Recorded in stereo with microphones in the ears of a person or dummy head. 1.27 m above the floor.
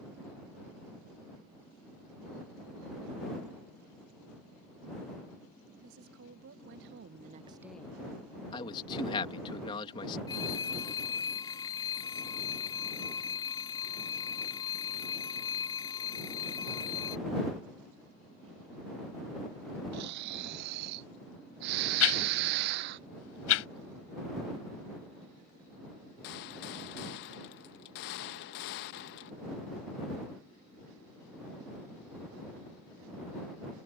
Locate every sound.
5.8 s a woman speaking: 75° right (ahead or behind); by 8.1 s 40° left (ahead or behind)
8.5 s a man speaking: 30° left (ahead or behind)
10.3 s a phone ringing: 25° left (ahead or behind)
19.9 s snoring: 60° right (ahead or behind)
22.0 s a whoosh: 80° left
26.2 s a gunshot: 65° left (ahead or behind)